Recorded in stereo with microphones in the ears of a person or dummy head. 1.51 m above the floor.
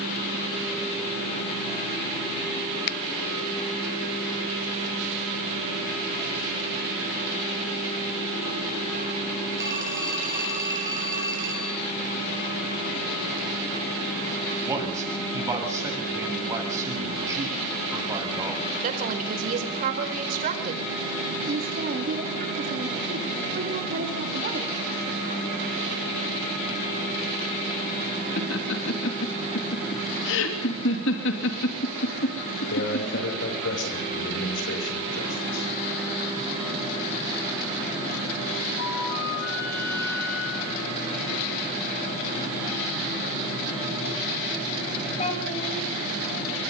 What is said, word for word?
Once, he bought a second-hand black Subaru Jeep for five dollars. That's only because he isn't properly instructed. There I cannot have precedent in the administration of justice.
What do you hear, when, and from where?
2.9 s a finger snap: 60° left (ahead or behind), 0.6 m
9.6 s a phone ringing: 15° right (ahead or behind), 6.5 m
14.7 s a man speaking: 15° right (ahead or behind), 8 m
18.8 s a woman speaking: 45° right (ahead or behind), 4.5 m
21.5 s a woman speaking: 50° right (ahead or behind), 3 m
28.4 s laughter: 70° left (ahead or behind), 3 m
32.7 s a man speaking: 70° left (ahead or behind), 7 m
38.8 s a flute: 75° left (ahead or behind), 5 m
45.2 s a child speaking: 35° left (ahead or behind), 8 m